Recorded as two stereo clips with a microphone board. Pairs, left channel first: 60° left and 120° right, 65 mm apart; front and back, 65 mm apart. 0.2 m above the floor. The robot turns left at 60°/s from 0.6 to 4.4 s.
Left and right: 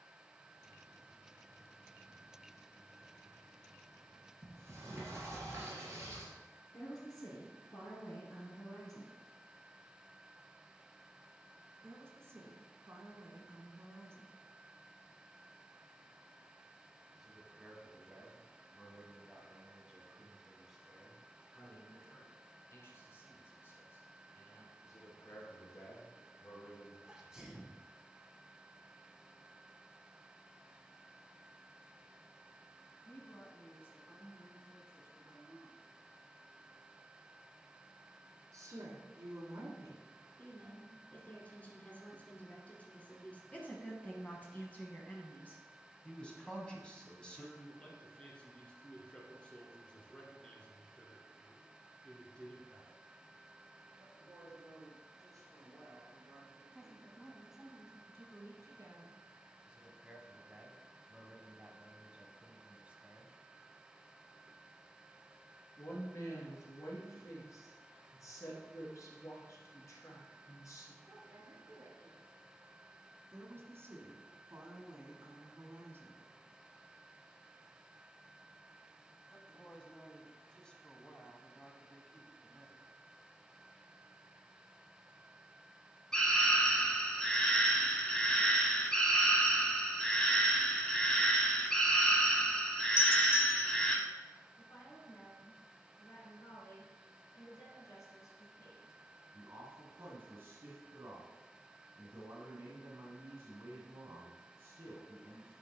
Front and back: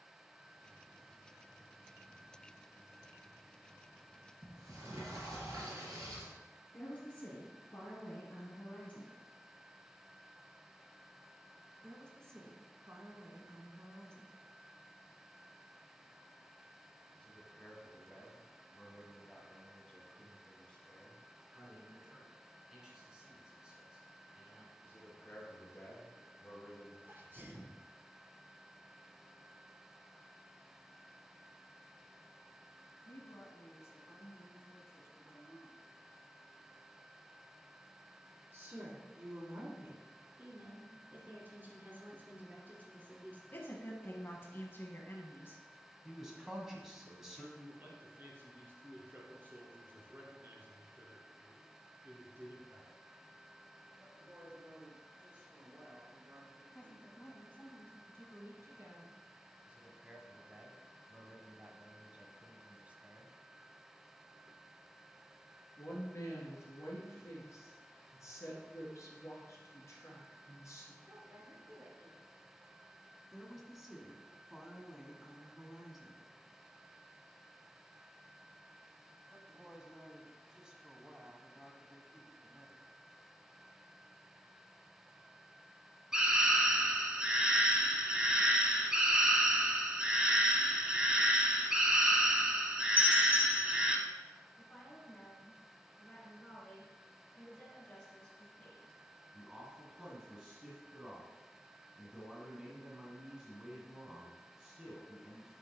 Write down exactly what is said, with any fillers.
There was the city, far away on the horizon. There was the city, far away on the horizon. To prepare for the day, murmured in that language I couldn't understand. Honey, I'm in a hurry. Anxious to see Missus Stetson. Lay down. Is it a prayer for the dead? Murmured in... We brought news that unknown forces were going on. Sir, you alarm me. Be men, if their attention has once been directed to the city's... It's a good thing not to answer your enemies. He was conscious of a certain... I'd like to fancy these two intrepid soldiers as recognizing each other in the dim alley. That boy Joe just from well, hasn't been home in ten, two weeks ago. Is it a prayer for the dead? Murmured in that language I couldn't understand. One man with white face and set lips watched the trap ensue. Whatever could it be? There was the city, far away on the horizon. Let the boys know that just for a while, the dark will be keep for never. The final announcement, Latin volley, and the debt of justice repaid. The awful point was stiff drop, and though I remained on my knees and waited long, still the end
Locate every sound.
4.4 s a sliding door: 165° right, 3 m
6.7 s a woman speaking: 70° left, 3.5 m
11.8 s a woman speaking: 150° right, 1.6 m
17.2 s a man speaking: 40° right, 1.3 m
21.5 s a man speaking: 105° left, 2.5 m
24.8 s a man speaking: 60° left, 3 m
27.1 s a sneeze: 165° left, 1.4 m
33.0 s a woman speaking: 15° left, 1.8 m
38.5 s a woman speaking: 135° right, 2.5 m
40.4 s a woman speaking: 125° left, 2 m
43.5 s a woman speaking: 20° left, 1.1 m
46.0 s a man speaking: 110° left, 1.6 m
47.5 s a man speaking: 135° left, 2 m
54.0 s a woman speaking: 135° right, 3 m
56.7 s a woman speaking: 40° right, 1.2 m
58.1 s a woman speaking: 145° right, 1.5 m
59.7 s a man speaking: 155° right, 1.0 m
65.8 s a woman speaking: 30° left, 2.5 m
71.0 s a woman speaking: 150° right, 2.5 m
73.3 s a woman speaking: 95° right, 1.3 m
79.3 s a woman speaking: 120° left, 1.0 m
86.1 s a scream: 125° left, 1.0 m
93.0 s a doorbell: 45° left, 2.0 m
94.6 s a woman speaking: 75° left, 3 m
99.3 s a man speaking: 100° right, 2 m